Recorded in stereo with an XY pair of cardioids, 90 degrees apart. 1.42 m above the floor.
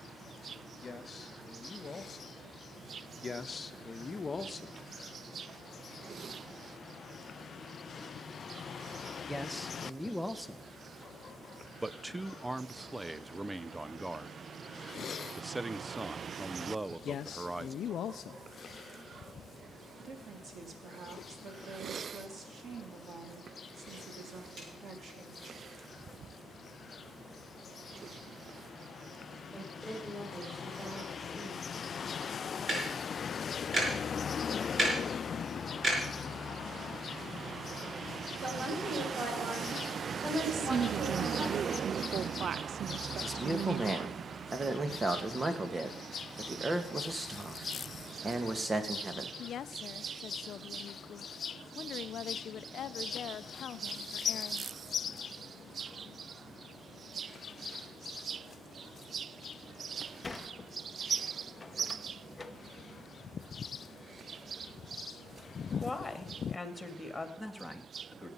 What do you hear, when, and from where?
0.8 s a man speaking: 35° left, 1.7 m
3.2 s a man speaking: 35° left, 1.2 m
9.3 s a man speaking: straight ahead, 1.0 m
11.8 s a man speaking: 15° right, 0.6 m
17.1 s a man speaking: 70° left, 0.6 m
20.0 s a woman speaking: 55° right, 3 m
24.6 s a snare drum: 50° right, 7 m
29.5 s a woman speaking: 10° right, 8 m
32.7 s ticking: 50° right, 5 m
38.4 s a woman speaking: 55° right, 6.5 m
40.5 s a woman speaking: 60° right, 0.6 m
43.2 s a man speaking: 25° right, 2 m
49.4 s a woman speaking: 65° left, 0.6 m
60.2 s a sliding door: 20° left, 1.0 m
65.8 s a woman speaking: 20° left, 2.5 m
67.4 s a man speaking: 5° right, 2.5 m